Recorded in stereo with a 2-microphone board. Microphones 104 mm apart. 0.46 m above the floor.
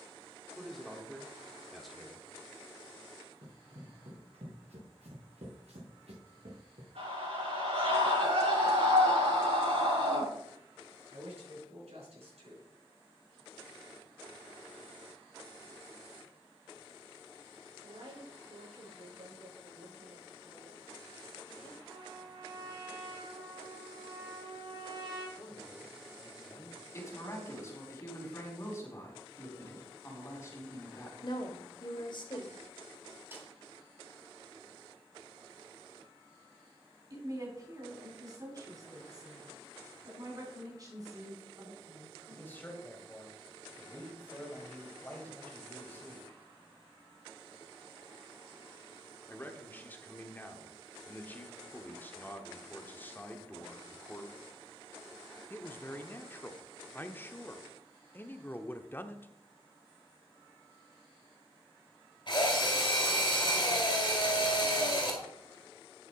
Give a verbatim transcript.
What is it, Arthur? Asked Harry. I wish to do full justice to. Why do you think you do that looking at the It's miraculous when the human frame will survive, you think, on the last evening of that. No, we were asleep. It may appear like presumptuously the same, but my recollection seems other things. Be certain, therefore, that we further need quite as much as you see. I reckon she's coming now, and the chief of police nodded towards the side door of the court. It was very natural, I'm sure. Any girl would have done it.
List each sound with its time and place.
0.6 s a man speaking: centre (ahead or behind), 1.3 m
3.4 s running footsteps: 65° right (ahead or behind), 4.5 m; by 6.8 s 55° right (ahead or behind), 3 m
7.0 s a scream: 75° right (ahead or behind), 6 m
11.1 s a man speaking: 80° right, 5 m
17.8 s a woman speaking: 70° right (ahead or behind), 6.5 m
21.9 s a trumpet: 45° right (ahead or behind), 5 m
25.4 s a man speaking: 45° left (ahead or behind), 2.5 m
26.9 s a woman speaking: 25° left (ahead or behind), 3.5 m
31.2 s a woman speaking: 50° left (ahead or behind), 1.6 m
33.3 s a snare drum: 20° right (ahead or behind), 3 m
37.1 s a woman speaking: 35° right (ahead or behind), 4 m
42.3 s a man speaking: 20° left (ahead or behind), 2.5 m
49.3 s a man speaking: 20° left (ahead or behind), 1.3 m
55.5 s a man speaking: 20° left (ahead or behind), 0.7 m
62.3 s a drill: 45° left (ahead or behind), 4 m